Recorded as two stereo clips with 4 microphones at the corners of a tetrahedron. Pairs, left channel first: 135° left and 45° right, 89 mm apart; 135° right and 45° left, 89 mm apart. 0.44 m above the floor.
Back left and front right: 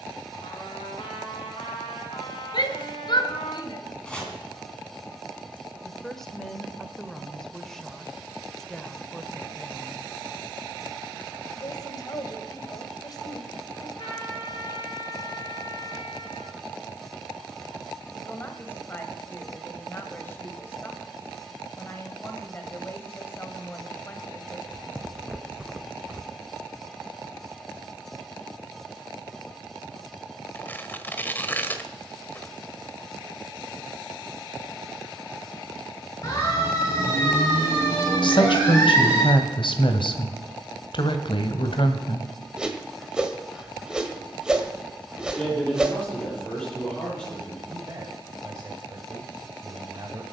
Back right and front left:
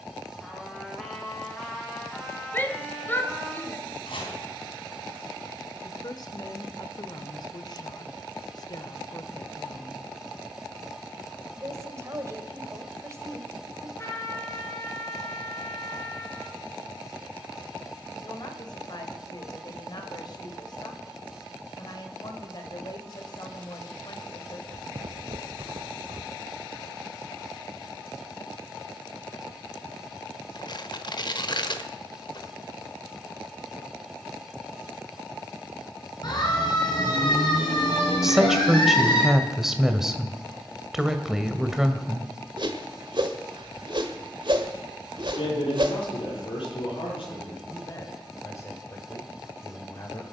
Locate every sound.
0.4 s a trumpet: 145° left, 4 m
2.5 s a shout: 160° left, 1.9 m
4.0 s chopping: 145° right, 3.5 m
5.8 s a woman speaking: 140° right, 1.4 m
11.6 s a woman speaking: 95° left, 2 m
14.0 s a trumpet: 170° left, 8.5 m
18.2 s a woman speaking: 165° right, 2.5 m
24.7 s footsteps: 50° left, 1.0 m; by 26.4 s 30° left, 2 m
30.6 s tearing paper: 160° right, 1.1 m
36.2 s a siren: 175° right, 5.5 m; by 39.2 s 165° right, 9 m
38.2 s a woman speaking: 130° left, 1.7 m
42.6 s a whoosh: 35° left, 1.5 m
45.4 s a man speaking: 150° right, 9.5 m
47.7 s a man speaking: 90° right, 2 m